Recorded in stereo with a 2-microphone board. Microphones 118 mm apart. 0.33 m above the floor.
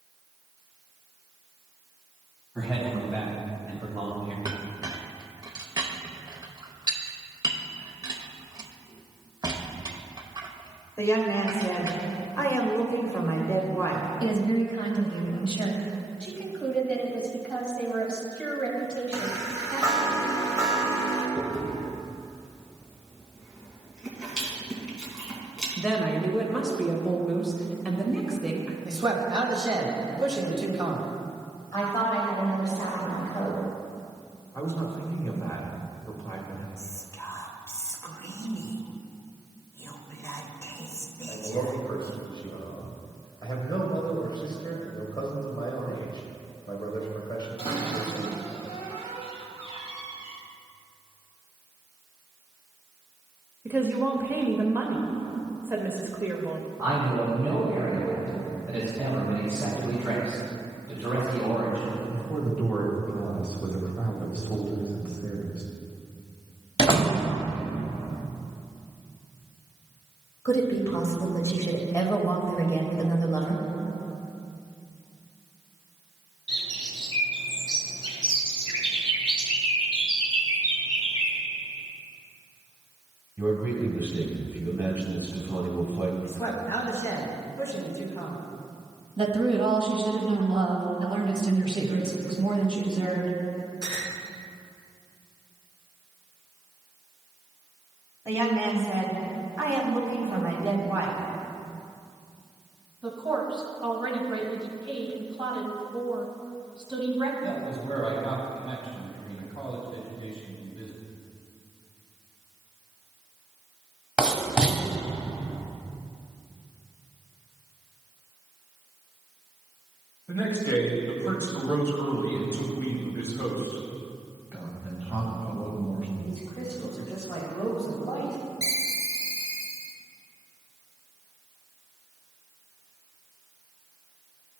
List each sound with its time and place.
2.5 s a man speaking: 5° left (ahead or behind), 2.5 m; by 4.3 s 40° right (ahead or behind), 1.6 m
4.5 s a clink: 40° right (ahead or behind), 0.6 m
11.0 s a woman speaking: 25° left (ahead or behind), 1.1 m
14.2 s a woman speaking: 45° left (ahead or behind), 1.5 m
16.2 s a woman speaking: 10° left (ahead or behind), 2.0 m
19.1 s a chime: 30° right (ahead or behind), 1.6 m
21.4 s chewing: 5° right (ahead or behind), 1.8 m
25.8 s a woman speaking: centre (ahead or behind), 1.0 m
28.9 s a man speaking: 40° right (ahead or behind), 1.6 m
31.7 s a woman speaking: 35° left (ahead or behind), 1.6 m
34.5 s a man speaking: 20° left (ahead or behind), 1.3 m
36.8 s whispering: 20° left (ahead or behind), 0.9 m
41.3 s a man speaking: 35° left (ahead or behind), 1.6 m
47.6 s a cupboard door: 50° left (ahead or behind), 2.5 m
53.6 s a woman speaking: 20° right (ahead or behind), 0.9 m
56.8 s a man speaking: 25° right (ahead or behind), 2.5 m
62.1 s a man speaking: 10° left (ahead or behind), 1.4 m
66.8 s a door slam: 45° left (ahead or behind), 0.9 m
70.5 s a woman speaking: 25° left (ahead or behind), 1.2 m
76.5 s a bird: 45° right (ahead or behind), 1.5 m
83.4 s a man speaking: 20° right (ahead or behind), 1.6 m
86.2 s a man speaking: 25° left (ahead or behind), 1.9 m
89.2 s a woman speaking: 45° right (ahead or behind), 1.7 m
93.8 s a clink: 35° left (ahead or behind), 2.5 m
98.2 s a woman speaking: 25° right (ahead or behind), 2 m
103.0 s a woman speaking: 40° right (ahead or behind), 2 m
107.4 s a man speaking: 50° left (ahead or behind), 2.5 m
114.2 s writing: 10° right (ahead or behind), 1.3 m
120.3 s a man speaking: 15° left (ahead or behind), 1.8 m
124.5 s a man speaking: 10° right (ahead or behind), 1.7 m
126.2 s a man speaking: 25° left (ahead or behind), 1.5 m
128.6 s a ringtone: 35° right (ahead or behind), 0.7 m